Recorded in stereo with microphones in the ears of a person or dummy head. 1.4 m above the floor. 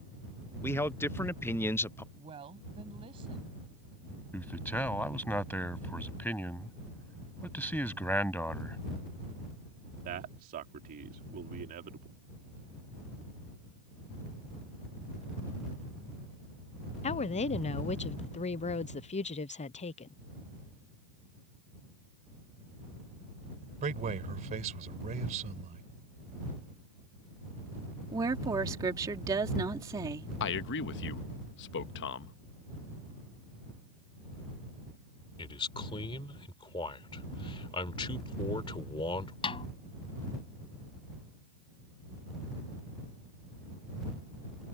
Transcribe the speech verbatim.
We held different opinions upon... Well, then listen. Truth to tell, I was not there for his opinion, but to see his granddaughter. That, Socrates, will be inevitable. How were they to know which of the three roads the fugitives had taken? Straightway her face was a ray of sunlight. Wherefore Scripture does not say. I agree with you, spoke Tom. It is clean and quiet. I'm too poor to want...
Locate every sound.
0.6 s a man speaking: 15° left (ahead or behind)
2.1 s a woman speaking: 25° right (ahead or behind)
4.3 s a man speaking: 5° left (ahead or behind)
10.1 s a man speaking: 50° right (ahead or behind)
17.0 s a woman speaking: 30° left (ahead or behind)
23.8 s a man speaking: 40° right (ahead or behind)
28.1 s a woman speaking: 20° right (ahead or behind)
30.4 s a man speaking: 65° left (ahead or behind)
35.4 s a man speaking: 30° left (ahead or behind)
39.4 s a snare drum: 25° left (ahead or behind)